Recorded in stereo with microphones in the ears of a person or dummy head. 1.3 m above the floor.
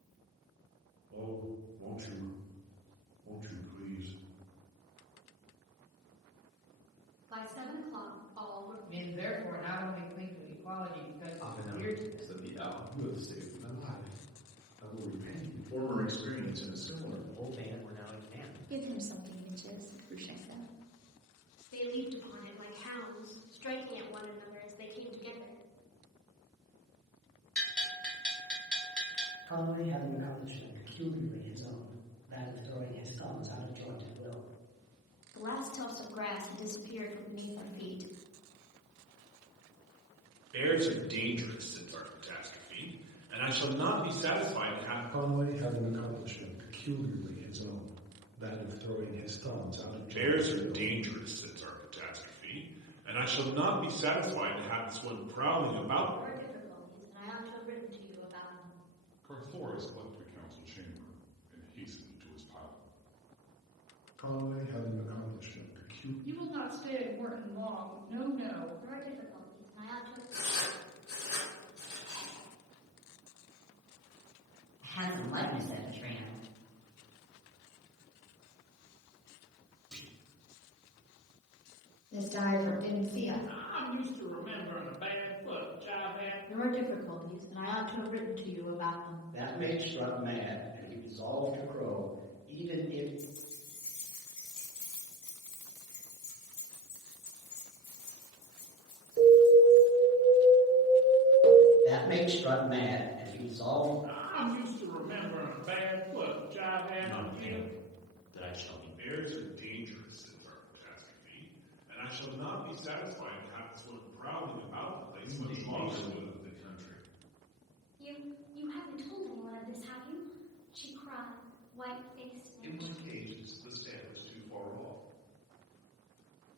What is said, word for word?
Oh, won't you, won't you please? By seven o'clock, all were... Men therefore not only cling to equality because it's dear to them. The outward state of my life. I will repent you former experience in a similar. The whole band were now examined. Give him something, inches, Rusha said. They leaped upon it like hounds, striking at one another as they came together. Conway had an accomplishment peculiarly his own, that of throwing his thumbs out of joint at will. The last tuft of grass had disappeared from beneath our feet. Bears are dangerous since our catastrophe, and I shall not be satisfied to have... Conway had an accomplishment peculiarly his own, that of throwing his thumbs out of joint. Bears are dangerous since our catastrophe, and I shall not be satisfied to have this one prowling about... There are difficulties, and I ought to have written to you about them. Carthoris left the council chamber and hastened to his palace. Conway had an accomplishment peculiar. You will not stay at Morton long. No, no. There are difficulties, and I ought to have... Handsome likeness at a trend. Miss Dyer didn't see us. I'm used to remembering a bad foot, Javette. There are difficulties, and I ought to have written to you about them. That made Strutt mad, and he resolved to crow, even if... That made Strutt mad, and he resolved... I'm used to remembering a bad foot, Javette. Not him, that I shall be. Bears are dangerous in our catastrophe, and I shall not be satisfied to have this one prowling about the place much longer than the country. You, you haven't told anyone of this, have you? She cried, white-faced. It was occasions the stand was too far off.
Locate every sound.
1.1 s a man speaking: 60° right (ahead or behind), 1.1 m
7.3 s a woman speaking: 25° right (ahead or behind), 1.1 m
8.8 s a man speaking: 15° left (ahead or behind), 1.9 m
11.4 s a man speaking: 40° left (ahead or behind), 1.1 m
15.7 s a man speaking: centre (ahead or behind), 1.7 m
17.3 s a man speaking: 5° left (ahead or behind), 0.7 m
18.7 s a woman speaking: 45° right (ahead or behind), 0.5 m
21.7 s a woman speaking: 85° left, 0.8 m
27.6 s a bell: 5° left (ahead or behind), 0.5 m
29.5 s a man speaking: 60° right (ahead or behind), 1.2 m
35.3 s a woman speaking: 80° left, 0.7 m
40.5 s a man speaking: 65° right (ahead or behind), 0.9 m
45.1 s a man speaking: 65° right (ahead or behind), 0.8 m
50.1 s a man speaking: 65° right (ahead or behind), 0.7 m
56.1 s a woman speaking: 50° right (ahead or behind), 1.1 m
59.2 s a man speaking: 5° right (ahead or behind), 0.5 m
64.2 s a man speaking: 65° left (ahead or behind), 0.9 m
66.2 s a woman speaking: 55° right (ahead or behind), 0.6 m
68.8 s a woman speaking: 30° right (ahead or behind), 1.0 m
70.3 s writing: 55° left (ahead or behind), 2.0 m
74.8 s a woman speaking: 15° left (ahead or behind), 1.7 m
79.9 s a clunk: 5° left (ahead or behind), 0.8 m
82.1 s a woman speaking: 45° left (ahead or behind), 0.9 m
83.4 s a woman speaking: 30° left (ahead or behind), 1.2 m
86.5 s a woman speaking: 35° left (ahead or behind), 0.9 m
89.3 s a man speaking: 40° right (ahead or behind), 1.1 m
93.2 s keys jangling: 70° left (ahead or behind), 1.8 m
99.2 s an alarm: 30° right (ahead or behind), 1.0 m
101.8 s a man speaking: 15° left (ahead or behind), 1.8 m
104.0 s a woman speaking: 55° right (ahead or behind), 0.5 m
107.0 s a man speaking: 70° left (ahead or behind), 0.9 m
109.0 s a man speaking: 20° right (ahead or behind), 1.4 m
115.2 s a man speaking: 55° left (ahead or behind), 1.0 m
118.0 s a woman speaking: 5° right (ahead or behind), 1.7 m
122.6 s a man speaking: 75° left (ahead or behind), 1.5 m